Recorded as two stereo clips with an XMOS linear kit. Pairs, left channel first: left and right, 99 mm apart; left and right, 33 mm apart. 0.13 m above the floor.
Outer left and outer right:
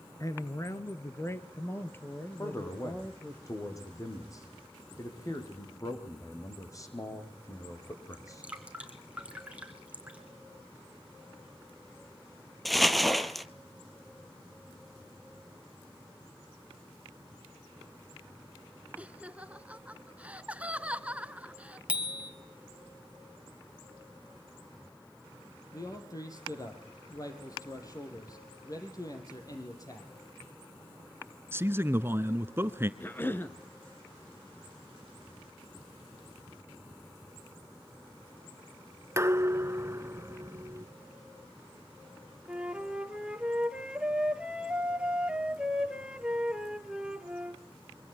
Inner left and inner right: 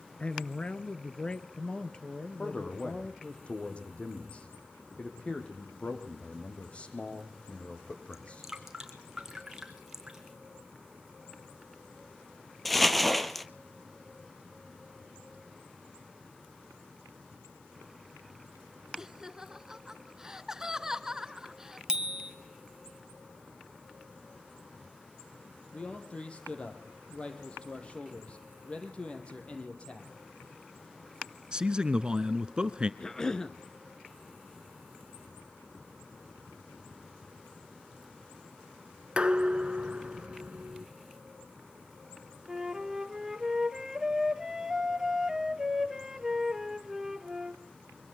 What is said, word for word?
Handing rounded the great promontory further away towards the dimness, it appeared to be broken by a number of small, narrow footprints. We all three stood up, rifles to our shoulders, ready to answer any attack. Seizing the viand with both hands.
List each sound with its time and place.
0.2 s a man speaking: 35° left (ahead or behind), 2.0 m; by 3.4 s 15° left (ahead or behind), 3 m
2.4 s a man speaking: 35° left (ahead or behind), 6 m
8.1 s dripping: 15° right (ahead or behind), 3.5 m
12.7 s crumpling: centre (ahead or behind), 1.1 m
19.0 s laughter: 15° right (ahead or behind), 1.3 m
21.9 s a bicycle bell: 15° right (ahead or behind), 2.5 m
25.7 s a man speaking: 35° left (ahead or behind), 4.5 m
31.5 s a man speaking: 25° right (ahead or behind), 1.2 m
33.0 s a cough: 20° left (ahead or behind), 2 m
39.2 s dishes clattering: 30° right (ahead or behind), 0.8 m
42.5 s a flute: 10° right (ahead or behind), 2.0 m